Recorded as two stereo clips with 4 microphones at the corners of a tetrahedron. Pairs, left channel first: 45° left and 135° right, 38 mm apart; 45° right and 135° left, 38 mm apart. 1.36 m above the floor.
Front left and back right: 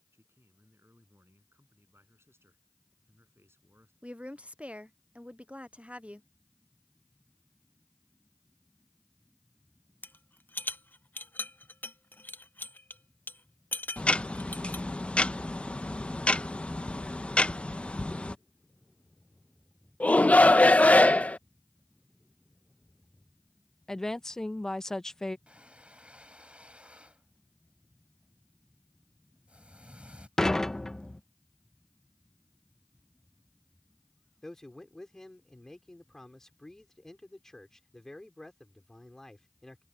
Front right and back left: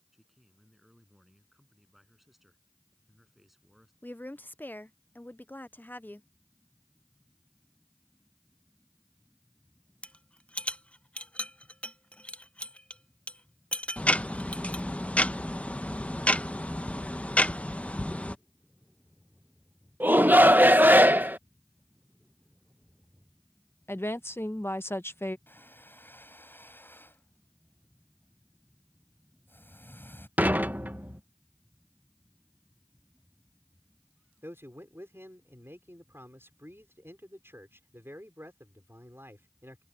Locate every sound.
0.1 s a man speaking: 140° right
4.0 s a woman speaking: 80° right
10.0 s a rattle: 15° left
14.0 s ticking: straight ahead
20.0 s a shout: 100° left
23.9 s a woman speaking: 30° right
25.5 s breathing: 75° right
30.4 s dishes clattering: 120° left
34.4 s a man speaking: 125° left